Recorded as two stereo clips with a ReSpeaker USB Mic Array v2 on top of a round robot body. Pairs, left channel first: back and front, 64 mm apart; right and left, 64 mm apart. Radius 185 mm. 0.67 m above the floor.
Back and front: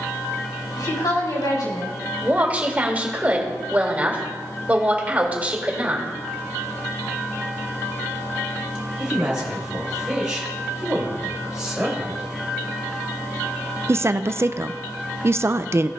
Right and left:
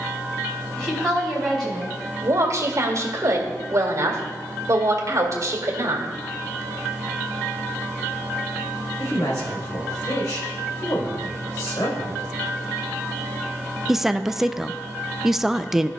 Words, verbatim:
If you call in your regiment. Walk she found she could, well enough, but walk out she could not. If you ask him for a fish, he will not give us, certainly. He sent up a signal. You saw it, didn't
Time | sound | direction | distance
0.8 | a woman speaking | 170° right | 4.5 m
2.2 | a woman speaking | 65° left | 2 m
9.0 | a man speaking | 70° right | 2.5 m
13.9 | a woman speaking | 10° left | 0.6 m